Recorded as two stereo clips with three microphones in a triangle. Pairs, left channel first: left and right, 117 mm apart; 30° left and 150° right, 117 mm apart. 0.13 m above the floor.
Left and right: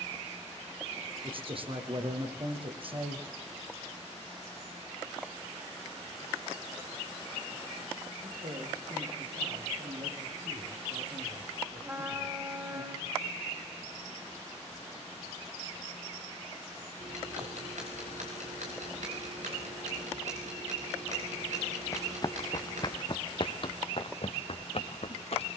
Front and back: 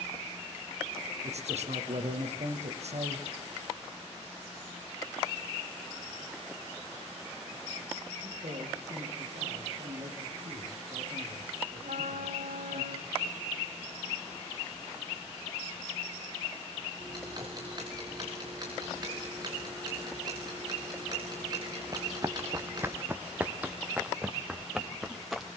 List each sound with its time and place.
1.2 s a man speaking: 130° right, 6.5 m
8.2 s a man speaking: 115° right, 8 m
11.8 s a trumpet: 165° right, 5.5 m
17.0 s ticking: 95° right, 7 m
21.9 s running footsteps: 150° left, 1.9 m; by 25.6 s 120° left, 3.5 m